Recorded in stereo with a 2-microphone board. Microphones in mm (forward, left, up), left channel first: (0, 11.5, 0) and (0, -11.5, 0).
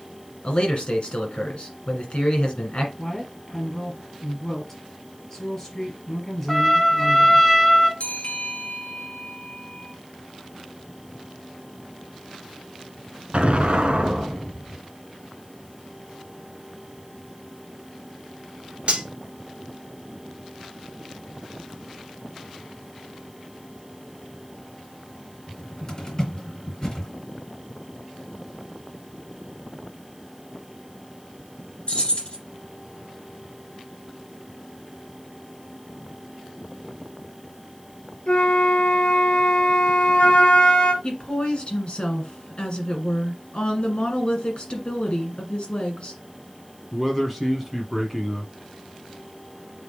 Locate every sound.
0.4 s a man speaking: 50° left (ahead or behind), 1.7 m
3.0 s a woman speaking: 15° left (ahead or behind), 2.5 m
6.5 s a trumpet: centre (ahead or behind), 0.7 m
8.0 s a bell: 60° left (ahead or behind), 2.5 m
13.3 s an explosion: 60° right (ahead or behind), 0.6 m
18.9 s cutlery clinking: 55° right (ahead or behind), 1.5 m
25.5 s a cupboard door: 30° left (ahead or behind), 2.5 m
31.9 s keys jangling: 45° left (ahead or behind), 2 m
38.3 s a flute: 55° left (ahead or behind), 1.3 m
41.0 s a woman speaking: 45° left (ahead or behind), 1.7 m
46.9 s a man speaking: 10° right (ahead or behind), 1.2 m